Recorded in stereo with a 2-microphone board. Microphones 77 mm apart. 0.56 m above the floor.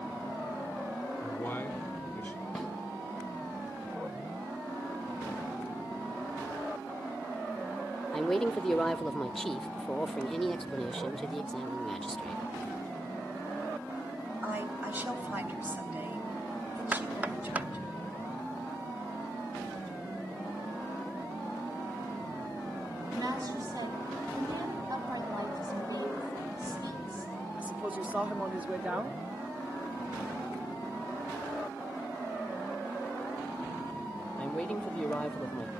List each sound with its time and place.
1.2 s a man speaking: 20° left (ahead or behind), 2 m
2.5 s a snare drum: centre (ahead or behind), 4.5 m
8.1 s a woman speaking: 5° left (ahead or behind), 0.8 m
14.4 s a woman speaking: 25° right (ahead or behind), 3.5 m
16.9 s knocking: 20° right (ahead or behind), 0.7 m
23.1 s a woman speaking: 50° right (ahead or behind), 4.5 m
27.6 s a woman speaking: 15° right (ahead or behind), 1.2 m
34.4 s a woman speaking: 15° left (ahead or behind), 1.1 m